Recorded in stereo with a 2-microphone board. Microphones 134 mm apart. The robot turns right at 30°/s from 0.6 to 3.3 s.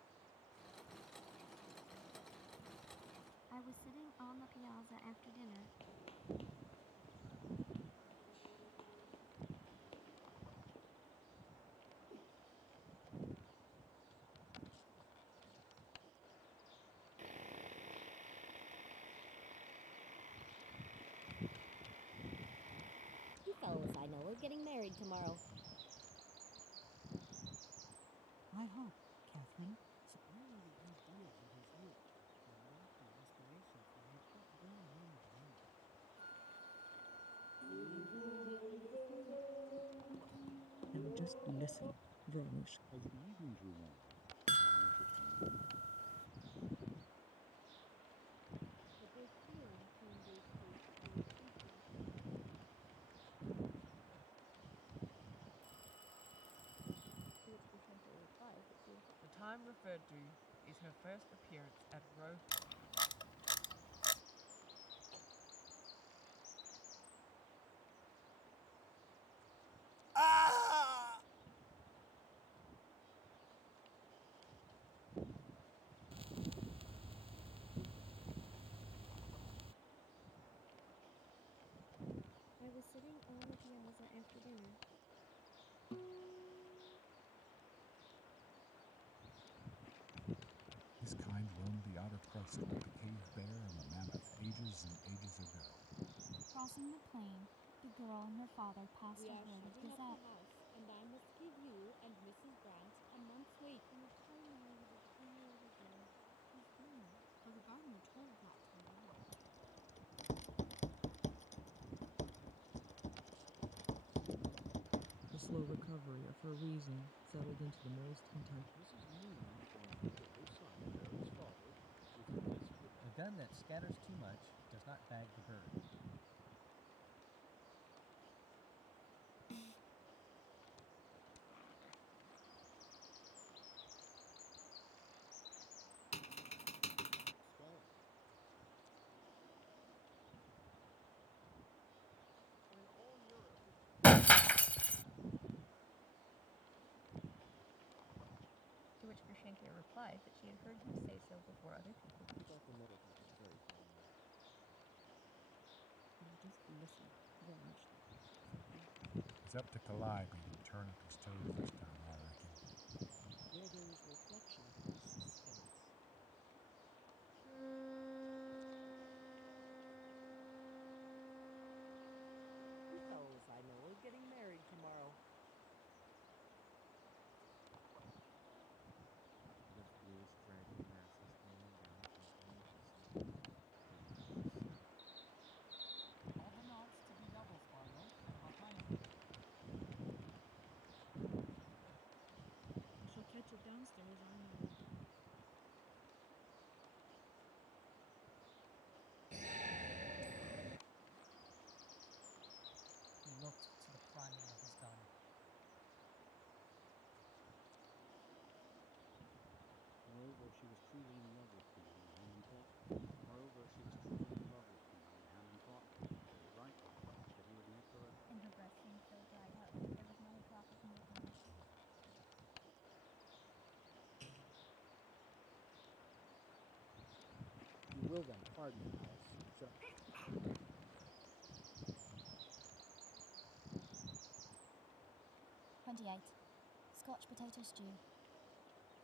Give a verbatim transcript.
I was sitting on the piazza after dinner. You fellas I know are getting married tomorrow. I hope, Catherine. So only the ideas of his youth, the love and inspiration for him kept bringing him down. Now just listen, Veronish. Good evening, Julian. The time referred to is her first appearance at Roe. Ah! I was sitting on the piazza after dinner. This kind roamed the outer crust like the cave bear and the mammoth ages and ages ago. Crossing the plain, the girl and her father passed a herd of gazelle. House, and I must give you and Missus Grant a month's wait. And the primary was three years ago. He's doing it, for the gardener told not to know. The slow recovery of her reason settled into the most intense. A gun that scatters too much does not bag the bird. To which Grushenka replied that she had heard him say so before other people. Just listen. It's up to Calliope to turn up his toes this time, I reckon. Where there is reflection, there is suspense. You fellas I know are getting married tomorrow. Catch it downstairs on the He looked to the priming of his gun. Moreover, she was truly in love with him, and Hammond thought. Moreover, she was truly in love with him, and Hammond thought, very rightly, that he would make her a... And her breast seemed so dried up, there was no drop of movement. You will then pardon me, Alice. So... twenty-eight. Scotch potato stew.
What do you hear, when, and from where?
3.5 s a woman speaking: 10° left (ahead or behind)
5.8 s footsteps: 50° left (ahead or behind); by 11.0 s 40° left (ahead or behind)
12.1 s a whoosh: 60° right (ahead or behind)
17.2 s sawing: 65° right (ahead or behind)
23.5 s a woman speaking: 65° right (ahead or behind)
28.5 s a man speaking: 50° right (ahead or behind)
30.3 s a man speaking: 65° right (ahead or behind)
36.2 s a flute: 50° right (ahead or behind)
37.6 s laughter: 55° left (ahead or behind)
40.9 s a woman speaking: 65° left (ahead or behind)
42.9 s a man speaking: 10° right (ahead or behind)
44.5 s a chime: 70° right (ahead or behind)
49.0 s a woman speaking: 75° right (ahead or behind)
55.6 s a phone ringing: 40° left (ahead or behind)
57.4 s a woman speaking: 40° left (ahead or behind)
59.2 s a woman speaking: 5° right (ahead or behind)
62.5 s a camera shutter: 35° left (ahead or behind)
65.1 s a piano: 60° right (ahead or behind)
70.2 s a scream: 25° right (ahead or behind)
76.1 s a thud: 45° right (ahead or behind)
82.6 s a woman speaking: 55° left (ahead or behind)
85.9 s a guitar: 45° left (ahead or behind)
91.0 s a man speaking: 25° left (ahead or behind)
96.5 s a woman speaking: 45° right (ahead or behind)
99.2 s a woman speaking: 65° left (ahead or behind)
103.9 s a woman speaking: 10° right (ahead or behind)
107.4 s a woman speaking: 50° left (ahead or behind)
109.3 s a rattle: 65° left (ahead or behind)
115.3 s a woman speaking: 45° right (ahead or behind)
118.8 s a man speaking: 10° right (ahead or behind)
123.0 s a man speaking: 35° right (ahead or behind)
129.5 s a snare drum: 60° left (ahead or behind)
136.1 s typing on a keyboard: 60° left (ahead or behind)
137.4 s a man speaking: 30° left (ahead or behind)
142.7 s a woman speaking: 10° right (ahead or behind)
144.0 s breaking glass: 10° left (ahead or behind)
149.0 s a woman speaking: 10° left (ahead or behind)
152.4 s a man speaking: 75° left (ahead or behind)
156.2 s a woman speaking: 60° right (ahead or behind)
159.4 s a man speaking: 20° left (ahead or behind)
163.5 s a man speaking: 65° left (ahead or behind)
167.4 s a violin: 5° left (ahead or behind)
172.9 s a woman speaking: 75° right (ahead or behind)
179.7 s a man speaking: 30° right (ahead or behind)
185.0 s a bird: 65° right (ahead or behind)
186.4 s a man speaking: 30° left (ahead or behind)
193.0 s a woman speaking: 60° right (ahead or behind)
199.3 s a shout: 75° right (ahead or behind)
203.2 s a man speaking: 30° right (ahead or behind)
210.1 s a man speaking: 60° left (ahead or behind)
213.2 s a man speaking: 5° right (ahead or behind)
218.3 s a woman speaking: 15° left (ahead or behind)
221.4 s a rattle: 65° right (ahead or behind)
227.9 s a man speaking: 20° right (ahead or behind)
229.8 s a sneeze: 5° left (ahead or behind)
235.9 s a woman speaking: 35° right (ahead or behind)